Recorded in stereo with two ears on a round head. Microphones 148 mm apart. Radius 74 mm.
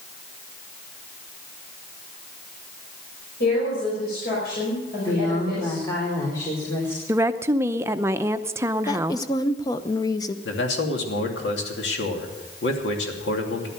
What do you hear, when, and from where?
3.4 s a woman speaking: 65° left (ahead or behind), 5.5 m
5.0 s a woman speaking: 25° left (ahead or behind), 4.5 m
7.1 s a woman speaking: 15° right (ahead or behind), 0.7 m
8.9 s a woman speaking: 20° left (ahead or behind), 0.8 m
10.4 s a man speaking: 75° left (ahead or behind), 2.5 m